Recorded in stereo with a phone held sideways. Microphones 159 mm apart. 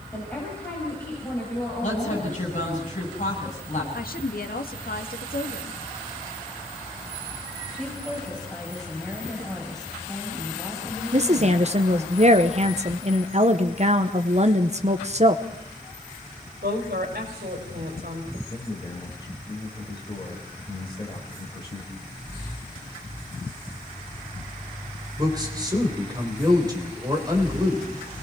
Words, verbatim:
And every time you eat one of your own... Let's hope that your bones are true prophets, Lapa. I shouldn't be at all surprised if it's over. Missus Anderson was very handsome in an elegant gown of London smoked silk. Both are excellent plants on the picnic barrels to bring to his door and set out in pursuit. Books soon become mildewed or unglued.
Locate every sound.
0.1 s a woman speaking: 10° left (ahead or behind), 6.5 m
1.8 s a woman speaking: 50° left (ahead or behind), 8.5 m
3.9 s a woman speaking: 65° left (ahead or behind), 1.7 m
7.7 s a woman speaking: 5° left (ahead or behind), 9 m
11.1 s a woman speaking: 45° right (ahead or behind), 0.8 m
16.6 s a woman speaking: 75° right (ahead or behind), 5.5 m
18.5 s a man speaking: 30° left (ahead or behind), 5.5 m
25.2 s a man speaking: 25° right (ahead or behind), 4.5 m